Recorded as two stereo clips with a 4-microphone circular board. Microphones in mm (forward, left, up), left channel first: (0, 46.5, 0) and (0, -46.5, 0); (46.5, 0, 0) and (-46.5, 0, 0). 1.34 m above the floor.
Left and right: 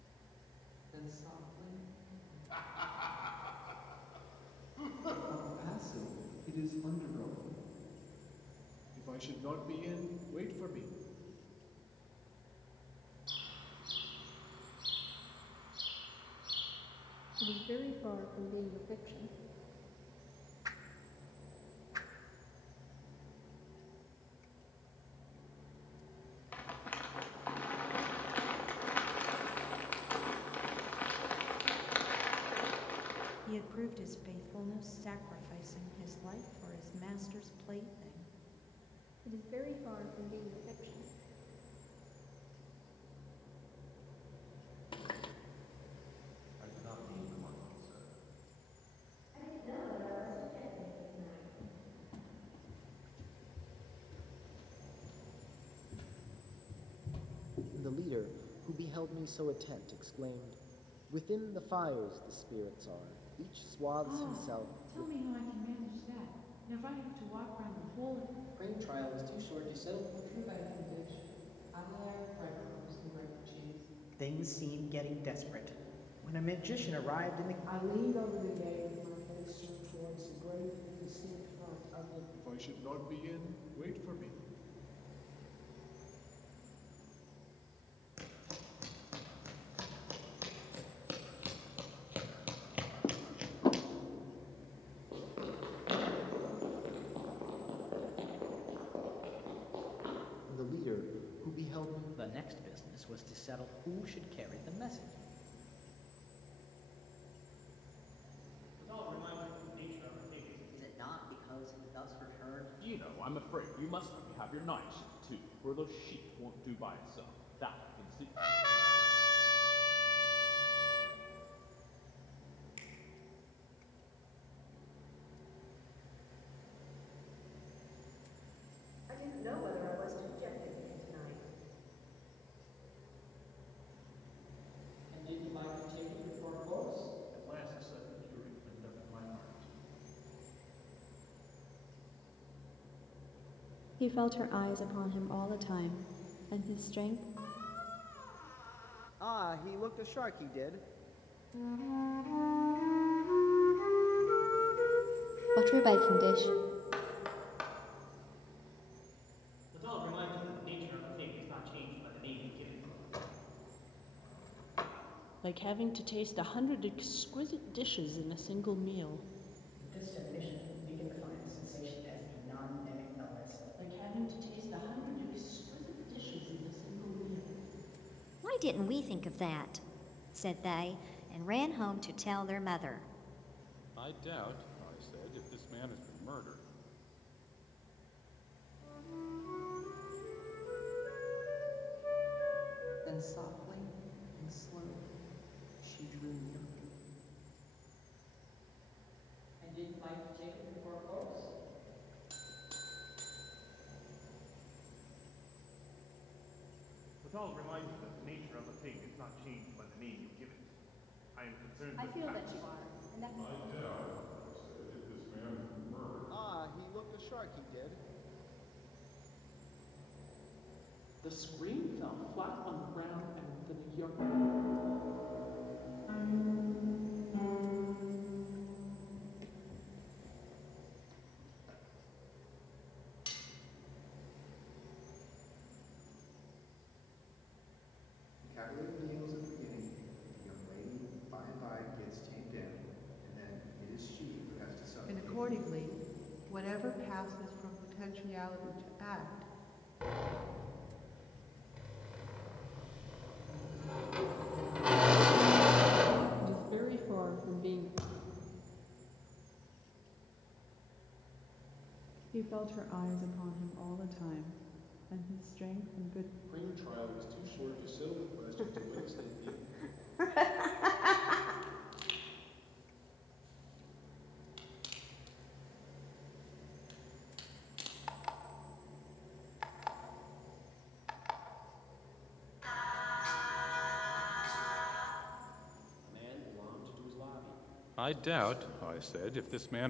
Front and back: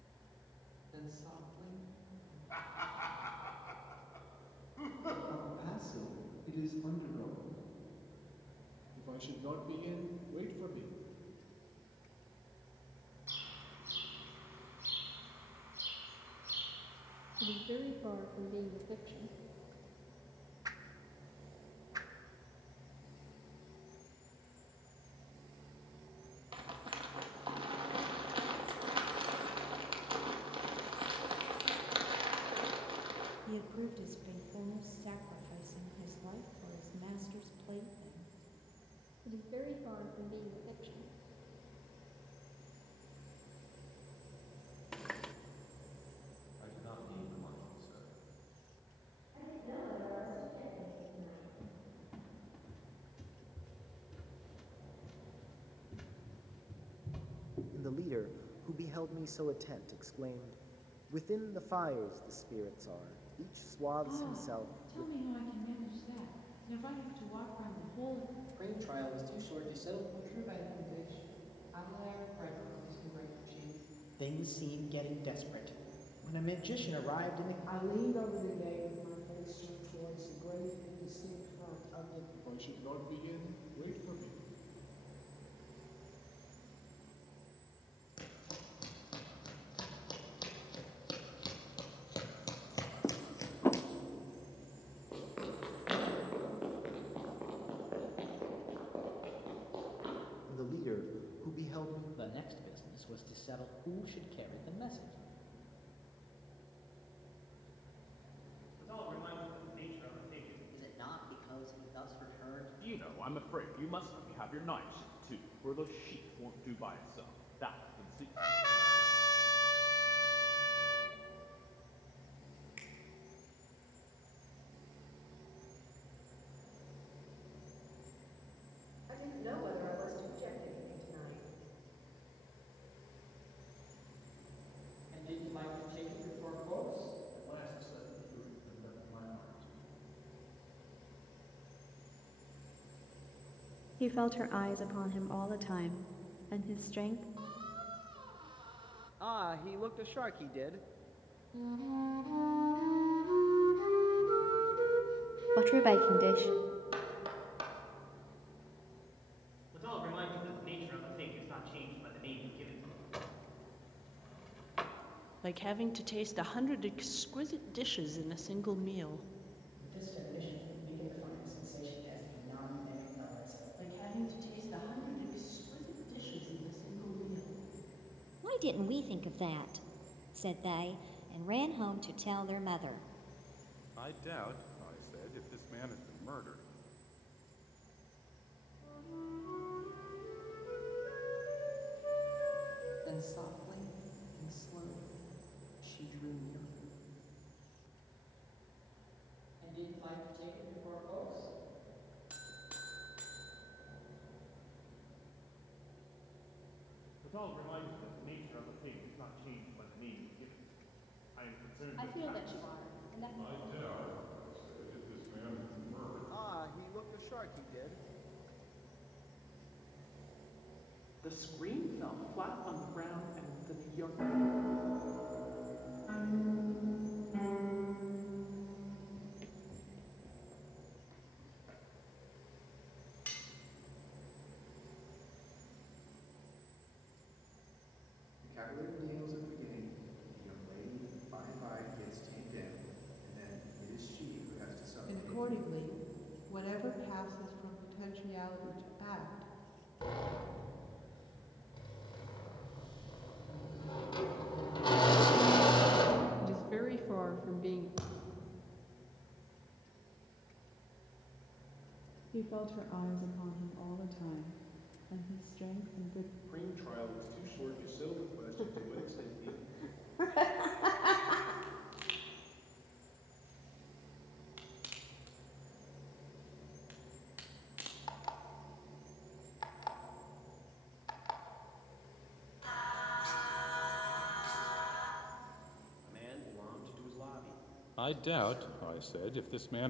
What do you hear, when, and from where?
0.9 s a woman speaking: 135° right, 4 m
2.5 s laughter: 60° left, 3.5 m
5.3 s a man speaking: 40° left, 7 m
9.0 s a man speaking: 175° right, 2.5 m
13.3 s a bird: 115° right, 3 m
17.4 s a woman speaking: 145° left, 1.2 m
20.6 s a whoosh: 135° right, 1.0 m
26.5 s a rattle: 160° left, 1.6 m
33.5 s a woman speaking: 175° left, 1.5 m
39.2 s a woman speaking: 150° right, 1.0 m
44.9 s a running tap: 85° left, 0.7 m
46.6 s a man speaking: 30° right, 8 m
49.3 s a woman speaking: straight behind, 10 m
51.6 s a cupboard door: 95° left, 2 m
57.8 s a man speaking: 120° right, 0.6 m
64.0 s a woman speaking: 35° right, 1.9 m
68.5 s a man speaking: 130° right, 3 m
70.1 s a woman speaking: 125° right, 9 m
74.2 s a man speaking: 30° left, 1.7 m
77.7 s a woman speaking: 45° right, 1.8 m
82.3 s a man speaking: 5° right, 2 m
88.2 s footsteps: 30° right, 4 m; by 93.9 s 15° right, 1.5 m
93.0 s dishes clattering: 60° left, 0.7 m
95.1 s running footsteps: 80° right, 6 m; by 100.2 s 145° right, 6.5 m
100.5 s a man speaking: 50° left, 1.5 m
102.2 s a man speaking: 5° right, 1.1 m
108.8 s a man speaking: 60° right, 7 m
110.7 s a man speaking: 40° left, 3 m
112.8 s a man speaking: 65° left, 0.8 m
118.4 s a trumpet: 50° left, 0.8 m
122.8 s a finger snap: 110° right, 3.5 m
129.1 s a woman speaking: 145° right, 5 m
135.1 s a woman speaking: 110° right, 9 m
137.3 s a man speaking: 10° right, 6 m
144.0 s a woman speaking: 75° left, 0.9 m
147.4 s a squeak: 155° left, 0.7 m
149.2 s a man speaking: 125° left, 0.6 m
151.5 s a flute: 150° left, 1.4 m
155.6 s a woman speaking: 115° right, 0.7 m
156.9 s knocking: 170° right, 2.5 m
159.7 s a man speaking: 105° right, 5.5 m
162.8 s a drawer: 95° left, 1.3 m
165.4 s a woman speaking: 90° left, 0.7 m
169.8 s a man speaking: 165° left, 9 m
173.8 s a woman speaking: 50° right, 7 m
178.4 s a woman speaking: 175° right, 0.6 m
184.0 s a man speaking: 65° left, 0.8 m
188.8 s a flute: 30° left, 4 m
193.1 s a woman speaking: 40° left, 2.5 m
199.6 s a woman speaking: 165° right, 10 m
202.3 s a buzzer: 105° right, 2 m
207.2 s a man speaking: 15° right, 1.6 m
212.0 s a woman speaking: 35° right, 2.5 m
213.4 s a man speaking: 155° left, 5 m
216.3 s a man speaking: 55° left, 1.0 m
221.2 s a woman speaking: 70° left, 3 m
224.2 s a piano: 80° left, 2.5 m
229.2 s running footsteps: 105° right, 1.5 m; by 233.1 s 125° right, 5 m
233.3 s cutlery clinking: 70° left, 2.5 m
238.4 s a man speaking: 135° left, 4 m
245.1 s a woman speaking: 10° left, 2.5 m
250.0 s a sliding door: 15° right, 1.9 m
256.4 s a woman speaking: 90° right, 1.4 m
258.0 s a thud: 150° right, 2 m
262.3 s a woman speaking: 15° left, 0.9 m
266.4 s a man speaking: 65° right, 3.5 m
268.6 s laughter: 10° left, 1.0 m
271.6 s a pop: 110° right, 2.5 m
278.1 s an alarm clock: 10° right, 1.4 m
282.6 s singing: 15° left, 5 m
286.0 s a man speaking: 105° right, 3 m
288.0 s a man speaking: 10° right, 0.5 m